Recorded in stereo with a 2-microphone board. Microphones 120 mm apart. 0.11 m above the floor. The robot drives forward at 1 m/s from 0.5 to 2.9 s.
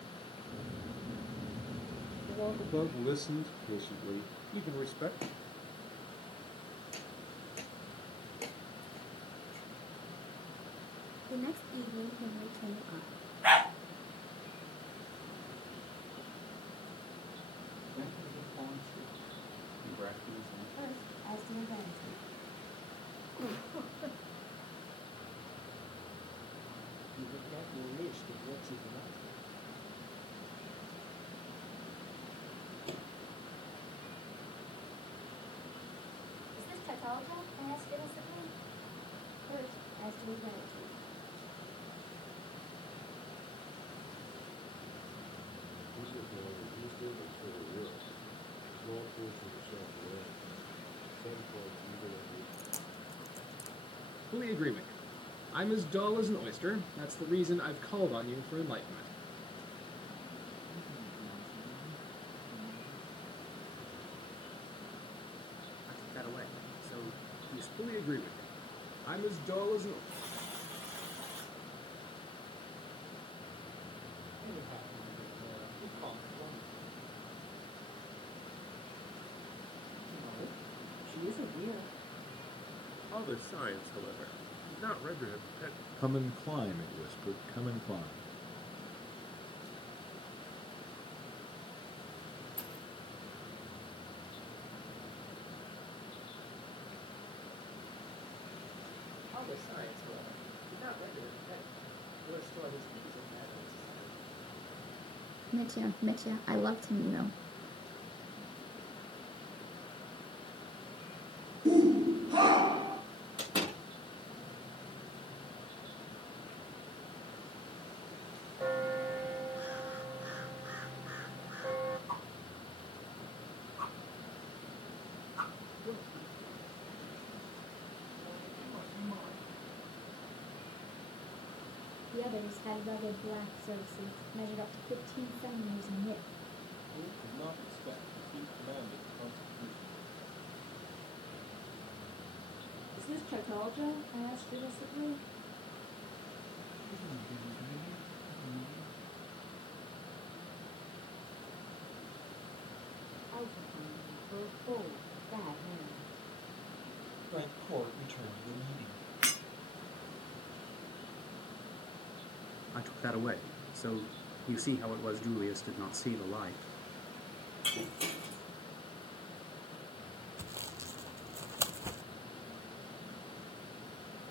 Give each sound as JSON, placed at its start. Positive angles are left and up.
{"t": 2.3, "sound": "a man speaking", "side_deg": 30, "distance_m": 2.0}
{"t": 5.2, "sound": "chopping", "side_deg": -55, "distance_m": 5.0}
{"t": 11.3, "sound": "a woman speaking", "side_deg": -25, "distance_m": 1.5}
{"t": 13.4, "sound": "a dog barking", "side_deg": -10, "distance_m": 3.5}
{"t": 17.9, "sound": "a man speaking", "side_deg": -25, "distance_m": 8.0}
{"t": 20.8, "sound": "a woman speaking", "side_deg": 55, "distance_m": 6.5}
{"t": 23.4, "sound": "a giggle", "side_deg": -5, "distance_m": 2.5}
{"t": 27.1, "sound": "a man speaking", "side_deg": -5, "distance_m": 3.5}
{"t": 32.9, "sound": "a microwave", "side_deg": -55, "distance_m": 2.0}
{"t": 36.6, "sound": "a woman speaking", "side_deg": -15, "distance_m": 9.5}
{"t": 39.5, "sound": "a woman speaking", "side_deg": -45, "distance_m": 6.5}
{"t": 46.0, "sound": "a man speaking", "side_deg": 35, "distance_m": 3.0}
{"t": 52.5, "sound": "chewing", "side_deg": 25, "distance_m": 1.1}
{"t": 54.3, "sound": "a man speaking", "side_deg": -10, "distance_m": 1.1}
{"t": 60.7, "sound": "a man speaking", "side_deg": 0, "distance_m": 7.0}
{"t": 65.9, "sound": "a man speaking", "side_deg": 25, "distance_m": 1.7}
{"t": 67.8, "sound": "a man speaking", "side_deg": 25, "distance_m": 1.3}
{"t": 70.1, "sound": "a buzzer", "side_deg": -15, "distance_m": 3.5}
{"t": 74.4, "sound": "a man speaking", "side_deg": -50, "distance_m": 7.5}
{"t": 80.1, "sound": "a woman speaking", "side_deg": -45, "distance_m": 7.0}
{"t": 83.1, "sound": "a woman speaking", "side_deg": 15, "distance_m": 1.1}
{"t": 86.0, "sound": "a man speaking", "side_deg": 0, "distance_m": 1.2}
{"t": 92.6, "sound": "keys jangling", "side_deg": -45, "distance_m": 7.0}
{"t": 99.3, "sound": "a woman speaking", "side_deg": -30, "distance_m": 4.5}
{"t": 105.5, "sound": "a woman speaking", "side_deg": -30, "distance_m": 1.2}
{"t": 111.7, "sound": "a shout", "side_deg": -40, "distance_m": 1.5}
{"t": 113.4, "sound": "a door slam", "side_deg": -40, "distance_m": 7.5}
{"t": 118.6, "sound": "a bell", "side_deg": -15, "distance_m": 1.8}
{"t": 122.1, "sound": "a whoosh", "side_deg": -25, "distance_m": 8.0}
{"t": 125.8, "sound": "a man speaking", "side_deg": -25, "distance_m": 8.0}
{"t": 132.1, "sound": "a woman speaking", "side_deg": -25, "distance_m": 2.5}
{"t": 136.9, "sound": "a man speaking", "side_deg": -50, "distance_m": 3.5}
{"t": 142.9, "sound": "a woman speaking", "side_deg": -45, "distance_m": 7.0}
{"t": 146.8, "sound": "a man speaking", "side_deg": 75, "distance_m": 4.0}
{"t": 153.3, "sound": "a woman speaking", "side_deg": -40, "distance_m": 7.0}
{"t": 157.3, "sound": "a woman speaking", "side_deg": -60, "distance_m": 3.0}
{"t": 159.2, "sound": "breaking glass", "side_deg": -15, "distance_m": 7.0}
{"t": 162.7, "sound": "a man speaking", "side_deg": 25, "distance_m": 1.3}
{"t": 167.6, "sound": "breaking glass", "side_deg": -50, "distance_m": 6.0}
{"t": 170.4, "sound": "sawing", "side_deg": -25, "distance_m": 0.7}